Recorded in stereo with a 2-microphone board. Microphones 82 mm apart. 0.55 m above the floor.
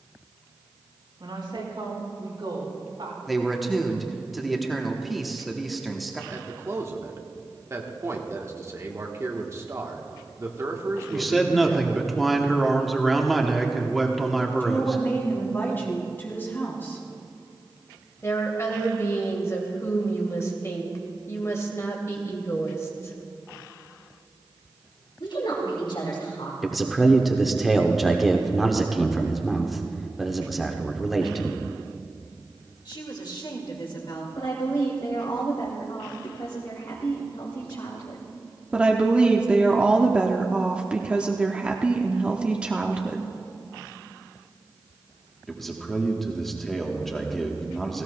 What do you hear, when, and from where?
1.2 s a woman speaking: 75° right (ahead or behind), 5 m
3.3 s a man speaking: centre (ahead or behind), 1.2 m
6.3 s a man speaking: 35° right (ahead or behind), 1.4 m
11.1 s a man speaking: centre (ahead or behind), 1.2 m
14.6 s a woman speaking: 25° left (ahead or behind), 3.5 m
18.2 s a woman speaking: 30° left (ahead or behind), 2.5 m
25.2 s a woman speaking: 65° left (ahead or behind), 4 m
26.6 s a man speaking: centre (ahead or behind), 1.1 m
32.9 s a woman speaking: 60° left (ahead or behind), 2.5 m
34.4 s a woman speaking: 65° left (ahead or behind), 2 m
38.7 s a woman speaking: 15° right (ahead or behind), 0.8 m
45.5 s a man speaking: centre (ahead or behind), 1.3 m